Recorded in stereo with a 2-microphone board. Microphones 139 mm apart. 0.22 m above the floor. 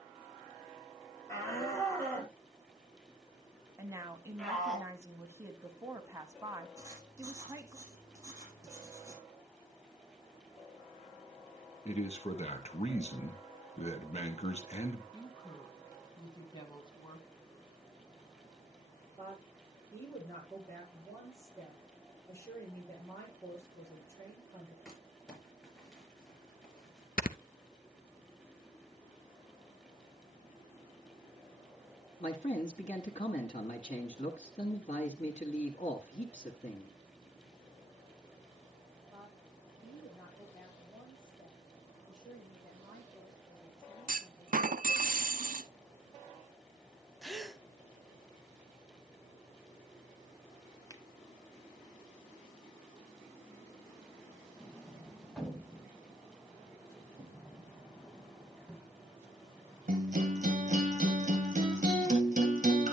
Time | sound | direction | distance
1.3 | a shout | 20° left (ahead or behind) | 6.5 m
3.8 | a woman speaking | 20° right (ahead or behind) | 1.3 m
6.8 | writing | 20° right (ahead or behind) | 3.5 m
11.8 | a man speaking | 50° left (ahead or behind) | 1.6 m
15.1 | a woman speaking | 30° left (ahead or behind) | 2 m
19.2 | a woman speaking | 15° left (ahead or behind) | 6.5 m
24.9 | crumpling | 5° left (ahead or behind) | 5 m
27.2 | snoring | 90° left | 0.7 m
32.2 | a man speaking | 55° left (ahead or behind) | 1.7 m
39.1 | a woman speaking | centre (ahead or behind) | 8.5 m
44.1 | a clunk | 75° right (ahead or behind) | 0.5 m
47.2 | a gasp | centre (ahead or behind) | 0.9 m
50.9 | a finger snap | 25° left (ahead or behind) | 1.1 m
54.6 | a sliding door | 5° left (ahead or behind) | 1.7 m
59.9 | a guitar | 60° right (ahead or behind) | 2.5 m